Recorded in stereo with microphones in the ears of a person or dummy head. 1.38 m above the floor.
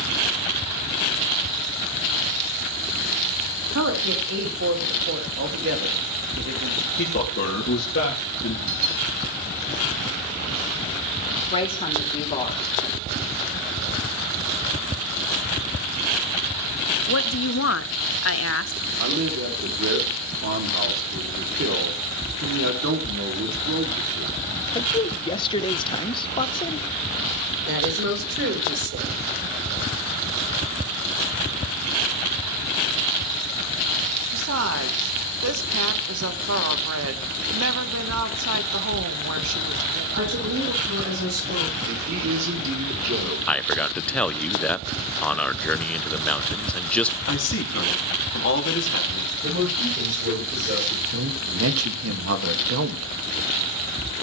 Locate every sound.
3.7 s a woman speaking: 70° right (ahead or behind), 2 m
5.4 s a man speaking: 70° right (ahead or behind), 3 m
7.0 s a man speaking: 55° left (ahead or behind), 3 m
8.7 s a bell: 70° right (ahead or behind), 5 m
11.5 s a woman speaking: 30° left (ahead or behind), 3.5 m
17.1 s a woman speaking: 70° left (ahead or behind), 0.8 m
19.0 s a man speaking: 70° right (ahead or behind), 2.5 m
24.8 s a man speaking: 20° left (ahead or behind), 0.8 m
27.7 s a woman speaking: 60° right (ahead or behind), 4 m
34.3 s a woman speaking: 80° right, 1.4 m
40.1 s a woman speaking: 80° right, 8.5 m
41.9 s a man speaking: 70° right (ahead or behind), 3.5 m
43.5 s a man speaking: 5° left (ahead or behind), 0.6 m
47.3 s a man speaking: 75° left (ahead or behind), 2.5 m
49.4 s a man speaking: 50° right (ahead or behind), 7.5 m
51.1 s a man speaking: 85° right, 2 m